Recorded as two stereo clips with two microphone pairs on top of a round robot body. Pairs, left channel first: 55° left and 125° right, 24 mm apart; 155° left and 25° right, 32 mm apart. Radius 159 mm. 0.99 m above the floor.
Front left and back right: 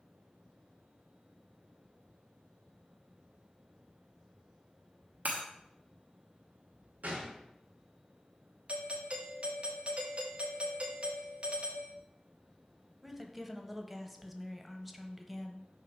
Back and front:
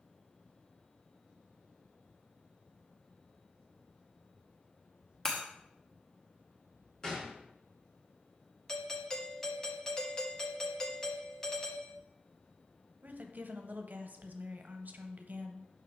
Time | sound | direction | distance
5.2 | breaking glass | 130° right | 1.1 m
7.0 | a gunshot | 135° right | 1.4 m
8.7 | a doorbell | 135° right | 1.3 m
13.0 | a woman speaking | 40° right | 1.0 m